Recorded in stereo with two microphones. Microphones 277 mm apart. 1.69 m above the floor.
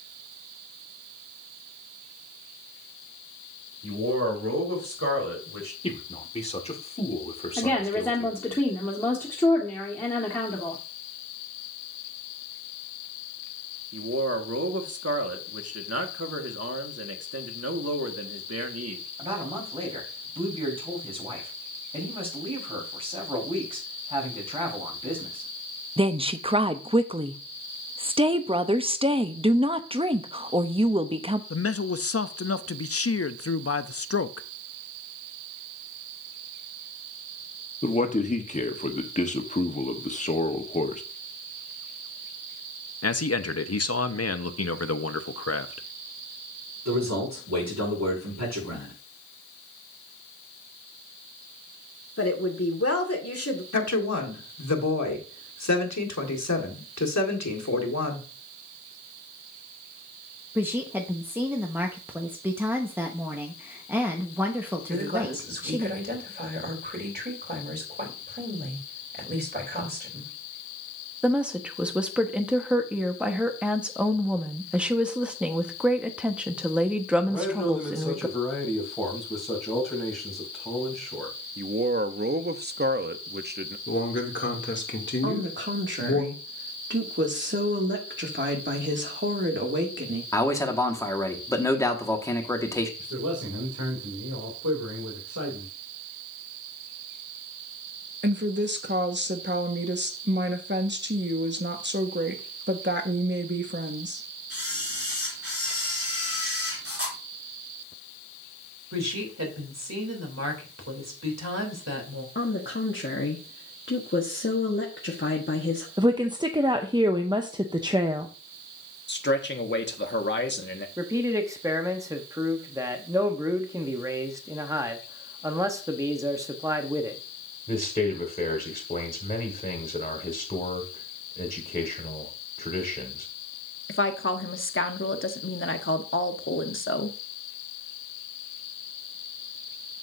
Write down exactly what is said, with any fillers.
You wore a robe of scarlet, which... He would not be such a fool if her son... Again, the resemblance between them was most extraordinary and unaccountable. He wore a robe of scarlet, which did not cover his arms and extended no lower than his bare knees. About a month later, Bluebeard told his wife, and he must leave her for several weeks, having to travel on business. Then she cried quickly, "Stay, brother, stay. Do not drink, or you will become..." The metal was soft enough to be sheared through by the stroke. But what did he care for the disapproval of the sorrel horse? As he entered it, he saw a man looking over the wonderful craft. The result waited on the word from Petrograd. But it would be well that you should... Chapter one, The Boy, seventeen twenty-seven to seventeen forty-one. Brigitte had been seen in the marketplace betimes that morning, and, wonderful to relate, glasses, she we could identify our pretty tree climbers quite plainly, at least by costume. The message was whispered into her ear by her aunt's own woman, as she was listening with great attention to Lady Drummond's troubles in, in such a variety of forms, with such alternations of tall and short. He wore a robe of scarlet, which did not... The longer the contest continued... On the contrary, more... Duke was so electrified by his horrid awakening. I always had a bonfire ready, but no doubt the volcanic reputation... Mister Lessingham turned to me, all quivering with excitement. And for this cause, said Palamedes, mine offense to you is not so great, but that we may be friends. Brigitte had been seen in the marketplace betimes that morning. On the contrary, Duke was so electrified by his... If we can stick it out here, we must hit the trail. Stretching away to the horizon and... Repeated experiments have proved that no brood can be raised in a hive unless the bees are supplied with it. This state of affairs explains many things in our historic, educational traditions. If I call him a scoundrel, it doesn't mean that I called all Poland so.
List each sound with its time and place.
3.8 s a man speaking: 70° right (ahead or behind), 4 m; by 5.7 s 55° right (ahead or behind), 4.5 m
5.8 s a man speaking: 20° left (ahead or behind), 1.7 m
7.6 s a woman speaking: 10° left (ahead or behind), 1.7 m
13.9 s a man speaking: 60° right (ahead or behind), 1.5 m
19.2 s a man speaking: 20° right (ahead or behind), 4 m
26.0 s a woman speaking: 20° right (ahead or behind), 0.7 m
31.5 s a man speaking: 55° left (ahead or behind), 0.6 m
37.8 s a man speaking: 25° left (ahead or behind), 1.1 m
43.0 s a man speaking: 60° left (ahead or behind), 0.8 m
46.9 s a man speaking: 75° right (ahead or behind), 5.5 m
52.2 s a woman speaking: 60° left (ahead or behind), 1.8 m
53.7 s a woman speaking: 80° left, 1.9 m
60.5 s a woman speaking: 10° right (ahead or behind), 1.1 m
64.9 s a woman speaking: 35° right (ahead or behind), 3.5 m
71.2 s a woman speaking: 5° right (ahead or behind), 1.2 m
77.3 s a man speaking: centre (ahead or behind), 3 m
81.6 s a man speaking: 35° right (ahead or behind), 0.7 m
83.9 s a man speaking: 40° left (ahead or behind), 2.5 m
85.2 s a woman speaking: 40° right (ahead or behind), 2 m
90.3 s a man speaking: 10° left (ahead or behind), 1.6 m
93.0 s a man speaking: 85° right, 2.5 m
98.2 s a woman speaking: 40° right (ahead or behind), 1.3 m
104.5 s a camera shutter: 55° right (ahead or behind), 3.5 m
108.9 s a woman speaking: 65° right (ahead or behind), 3 m
112.3 s a woman speaking: 45° left (ahead or behind), 1.4 m
116.0 s a woman speaking: 15° right (ahead or behind), 0.7 m
119.1 s a man speaking: 40° left (ahead or behind), 1.4 m
121.0 s a man speaking: 10° right (ahead or behind), 1.0 m
127.7 s a man speaking: 25° left (ahead or behind), 1.7 m
133.9 s a woman speaking: 45° left (ahead or behind), 1.0 m